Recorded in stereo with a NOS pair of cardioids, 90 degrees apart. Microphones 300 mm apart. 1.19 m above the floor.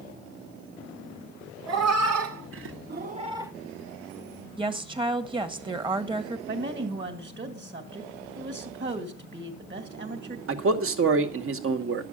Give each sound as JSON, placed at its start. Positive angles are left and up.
{"t": 1.7, "sound": "a cat meowing", "azimuth_deg": -60, "distance_m": 2.0}
{"t": 4.6, "sound": "a woman speaking", "azimuth_deg": -15, "distance_m": 1.6}
{"t": 6.5, "sound": "a woman speaking", "azimuth_deg": -35, "distance_m": 2.0}
{"t": 10.5, "sound": "a man speaking", "azimuth_deg": -45, "distance_m": 1.9}